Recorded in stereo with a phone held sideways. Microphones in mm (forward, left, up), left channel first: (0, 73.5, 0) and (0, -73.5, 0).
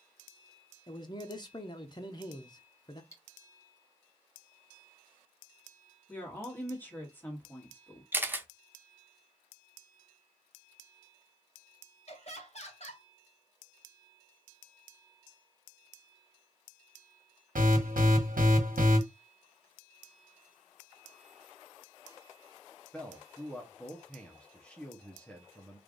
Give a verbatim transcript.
It was near this spring that Lieutenant Hayes, for that... We are all immature at some point, but... Bell threw up both hands to shield his head from an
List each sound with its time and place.
0.9 s a man speaking: 30° left (ahead or behind), 0.6 m
3.1 s cutlery clinking: 20° left (ahead or behind), 1.2 m
6.1 s a woman speaking: 15° left (ahead or behind), 1.7 m
8.1 s a camera shutter: 15° right (ahead or behind), 0.5 m
12.1 s laughter: 50° left (ahead or behind), 1.2 m
17.6 s an alarm: 85° right, 1.2 m
22.9 s a man speaking: 10° left (ahead or behind), 0.8 m